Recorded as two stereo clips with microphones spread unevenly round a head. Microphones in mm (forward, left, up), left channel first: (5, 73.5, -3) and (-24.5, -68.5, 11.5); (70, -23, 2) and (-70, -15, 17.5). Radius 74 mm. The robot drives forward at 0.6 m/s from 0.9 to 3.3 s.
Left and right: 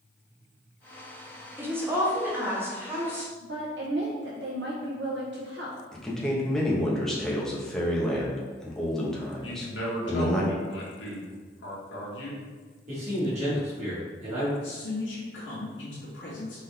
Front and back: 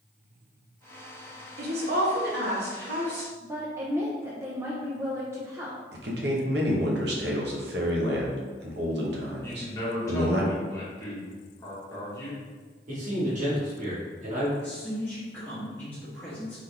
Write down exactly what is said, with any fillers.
It is often asked how. s- but admit that they might be willing to help. It contained many wondrous tales of fairyland and olden You times. could never And the tell what land, it might do, Ar- argue. He seemed a gentle spirit, and I Soon as you come into the presence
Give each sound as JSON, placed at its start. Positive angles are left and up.
{"t": 1.6, "sound": "a woman speaking", "azimuth_deg": 180, "distance_m": 1.1}
{"t": 3.4, "sound": "a woman speaking", "azimuth_deg": -110, "distance_m": 0.8}
{"t": 5.9, "sound": "a man speaking", "azimuth_deg": 165, "distance_m": 1.1}
{"t": 9.4, "sound": "a man speaking", "azimuth_deg": 70, "distance_m": 1.5}
{"t": 12.9, "sound": "a man speaking", "azimuth_deg": -145, "distance_m": 1.6}
{"t": 14.6, "sound": "a man speaking", "azimuth_deg": 75, "distance_m": 1.6}